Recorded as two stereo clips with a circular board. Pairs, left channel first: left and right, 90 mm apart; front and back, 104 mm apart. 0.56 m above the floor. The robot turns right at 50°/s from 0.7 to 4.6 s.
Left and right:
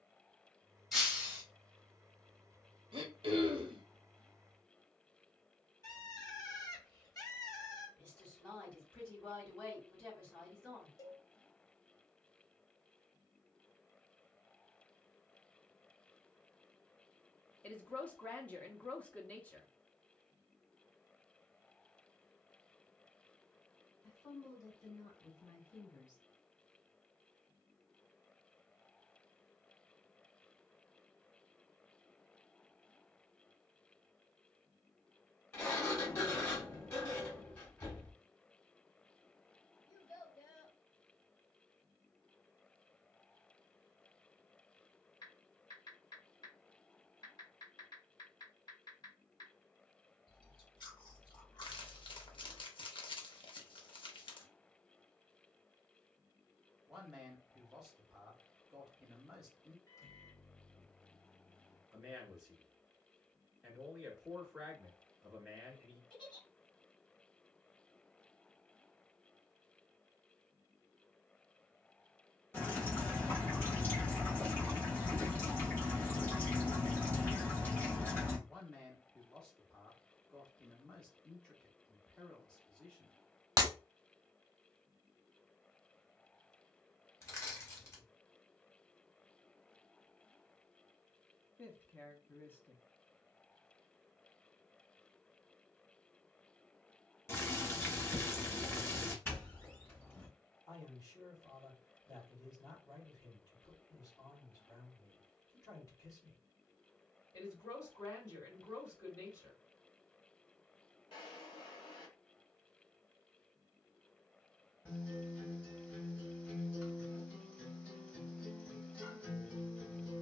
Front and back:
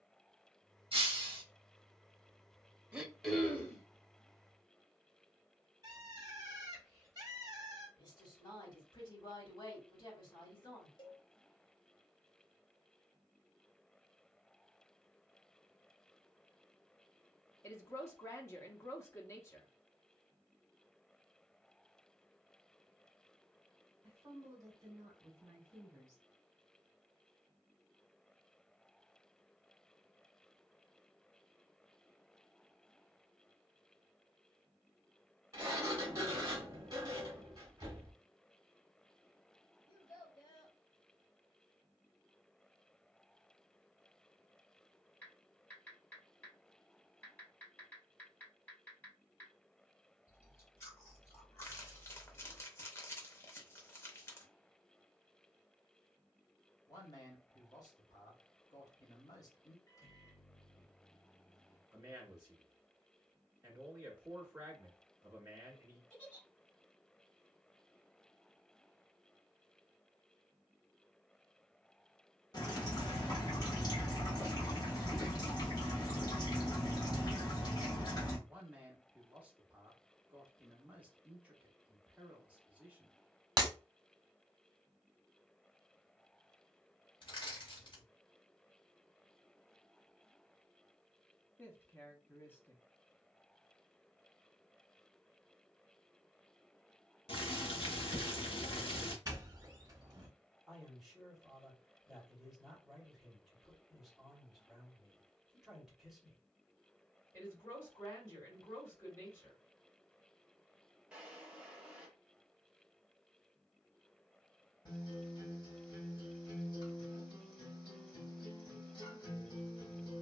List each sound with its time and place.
0.9 s breaking glass: straight behind, 1.0 m; by 1.4 s 155° right, 1.0 m
2.9 s throat clearing: 105° right, 0.6 m; by 3.9 s 55° right, 0.6 m
5.8 s a bird: 130° left, 1.0 m
8.0 s a woman speaking: 15° left, 1.7 m
11.0 s a cowbell: 40° left, 0.6 m
17.6 s a woman speaking: 30° left, 0.7 m
24.0 s a woman speaking: 135° left, 1.2 m
35.5 s a sliding door: 140° left, 1.3 m
39.9 s a child speaking: 45° left, 1.0 m
45.2 s typing on a keyboard: 70° left, 1.9 m
50.3 s chewing: 65° left, 1.4 m
51.6 s crumpling: 65° left, 0.6 m
56.9 s a man speaking: 10° right, 1.0 m
59.9 s a microwave: 50° left, 0.6 m
61.9 s a man speaking: 170° left, 1.3 m
66.1 s a giggle: 70° left, 1.7 m
72.5 s dripping: 30° left, 1.1 m
78.5 s a man speaking: 150° left, 0.6 m
83.6 s breaking glass: 130° right, 0.6 m
87.2 s crushing: 35° left, 1.2 m
91.6 s a man speaking: 50° left, 0.6 m
97.3 s boiling: 25° left, 0.7 m
99.2 s a doorbell: 140° left, 1.5 m
100.7 s a man speaking: 95° left, 1.5 m
107.3 s a woman speaking: 60° left, 1.8 m
111.1 s a drawer: 100° left, 1.1 m
114.8 s a guitar: 20° left, 1.7 m